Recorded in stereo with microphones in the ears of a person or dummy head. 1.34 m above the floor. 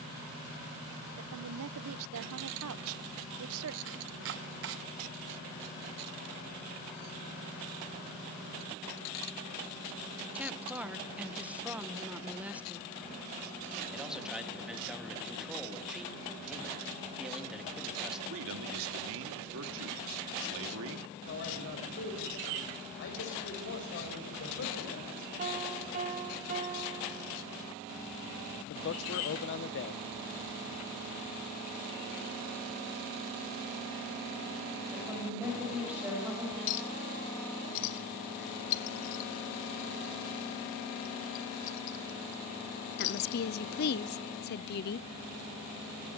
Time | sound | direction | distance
1.2 | a woman speaking | 75° right (ahead or behind) | 0.6 m
3.9 | chopping | 55° right (ahead or behind) | 1.0 m
10.3 | a woman speaking | 10° right (ahead or behind) | 1.4 m
13.9 | a man speaking | 5° right (ahead or behind) | 2 m
18.3 | a man speaking | 75° right (ahead or behind) | 2.5 m
21.3 | a man speaking | 55° left (ahead or behind) | 6.5 m
25.4 | a piano | 40° right (ahead or behind) | 2.5 m
28.7 | a man speaking | 55° left (ahead or behind) | 0.8 m
34.9 | a woman speaking | 5° right (ahead or behind) | 6.5 m
36.7 | a clink | 65° left (ahead or behind) | 0.9 m
43.0 | a woman speaking | 50° left (ahead or behind) | 0.5 m